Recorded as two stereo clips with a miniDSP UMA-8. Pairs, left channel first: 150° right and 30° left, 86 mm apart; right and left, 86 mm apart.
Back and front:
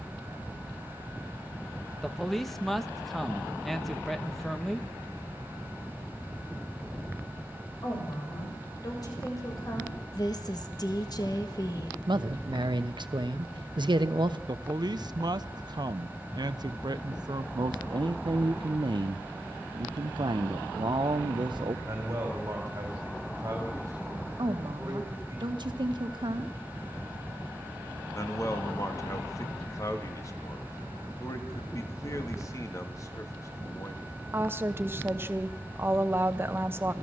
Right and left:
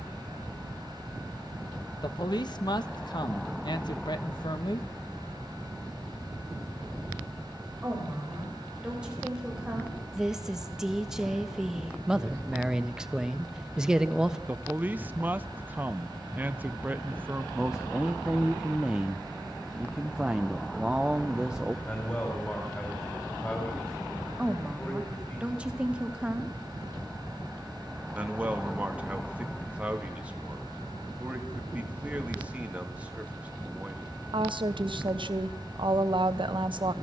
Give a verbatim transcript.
The police must come, Nancy threatened firmly. Oh, Mama, don't you think he'll come? This is D J V. Mother, Marion exclaimed, is getting off. The police must come, Nancy threatened firmly. Most anything you can name, you can find it along this open. And well, remarked Alice. Oh, Mama, don't you think he'll come? And well, remarked how thick and cloudy this was, for it could be clearly seen on the surface of the wind. Also, it is said she all allowed that Lancelot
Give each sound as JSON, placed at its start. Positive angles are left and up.
{"t": 2.0, "sound": "a man speaking", "azimuth_deg": -60, "distance_m": 1.2}
{"t": 7.8, "sound": "a woman speaking", "azimuth_deg": 170, "distance_m": 6.5}
{"t": 10.1, "sound": "a woman speaking", "azimuth_deg": 175, "distance_m": 1.6}
{"t": 12.1, "sound": "a man speaking", "azimuth_deg": 10, "distance_m": 1.0}
{"t": 14.5, "sound": "a man speaking", "azimuth_deg": 25, "distance_m": 0.6}
{"t": 17.6, "sound": "a man speaking", "azimuth_deg": 10, "distance_m": 0.5}
{"t": 21.9, "sound": "a man speaking", "azimuth_deg": -20, "distance_m": 3.5}
{"t": 24.4, "sound": "a woman speaking", "azimuth_deg": 15, "distance_m": 1.6}
{"t": 28.1, "sound": "a man speaking", "azimuth_deg": 165, "distance_m": 2.0}
{"t": 34.3, "sound": "a woman speaking", "azimuth_deg": 90, "distance_m": 1.1}